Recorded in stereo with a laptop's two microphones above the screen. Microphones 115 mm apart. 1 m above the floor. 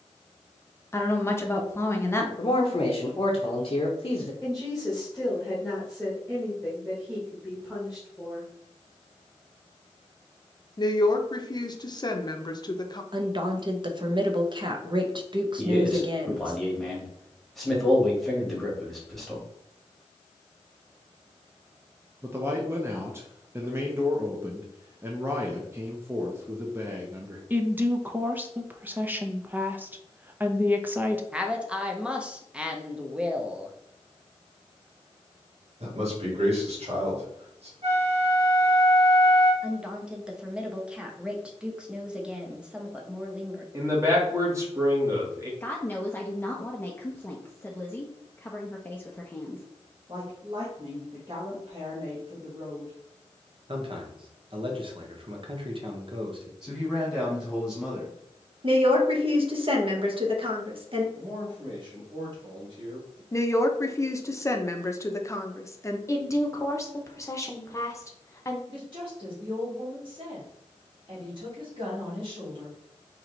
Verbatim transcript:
I don't know much about plowing and that. For more information or to volunteer, please visit. And Jesus still had not said anything that he could be punished for. New York refused to send members to the company. Undaunted, the formidable cat raked Duke's nose again. Replied the ape man. Smith Woolwig fingered the grip of his pistol. But the light went out, and the main door opened, and Raya came forth with a bag under her. In due course the procession passed, and the excited have it I must and will. That must be Grace's child. Undaunted, the formidable cat raked Duke's nose again, somewhat more lingered. In the backward spring of... God knows I do not want to make complaints, said Lizzie, covering her face with her hands. Like lightning, the gallant pair made for the road. Sometimes a legislator from a country town goes. So he ran down and told his mother. New York refused to send members to the Congress, and more information or to volunteer. New York refused to send members to the Congress, and in due course the procession passed, and it was just as the old woman said, and he took his gun on his shoulder.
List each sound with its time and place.
0.9 s a woman speaking: 20° left (ahead or behind), 0.7 m
2.4 s a man speaking: 40° left (ahead or behind), 0.7 m
4.4 s a woman speaking: centre (ahead or behind), 1.2 m
10.8 s a woman speaking: 35° left (ahead or behind), 0.6 m
13.1 s a woman speaking: 45° right (ahead or behind), 0.7 m
15.6 s a man speaking: centre (ahead or behind), 1.5 m
22.2 s a man speaking: 20° right (ahead or behind), 0.7 m
27.5 s a woman speaking: 15° right (ahead or behind), 0.8 m
31.3 s a man speaking: 10° right (ahead or behind), 0.5 m
35.8 s a man speaking: 65° right (ahead or behind), 2 m
37.8 s a flute: 60° right (ahead or behind), 2.5 m
39.6 s a woman speaking: 10° right (ahead or behind), 0.8 m
43.7 s a man speaking: 25° right (ahead or behind), 1.3 m
45.6 s a woman speaking: 15° left (ahead or behind), 0.7 m
50.1 s a woman speaking: 45° right (ahead or behind), 1.0 m
53.7 s a man speaking: 50° right (ahead or behind), 1.0 m
56.6 s a man speaking: 5° right (ahead or behind), 2 m
58.6 s a woman speaking: 50° right (ahead or behind), 1.0 m
61.1 s a man speaking: 40° right (ahead or behind), 2 m
63.3 s a woman speaking: 25° left (ahead or behind), 0.6 m
66.1 s a woman speaking: 25° left (ahead or behind), 0.8 m
68.7 s a woman speaking: 45° right (ahead or behind), 2.5 m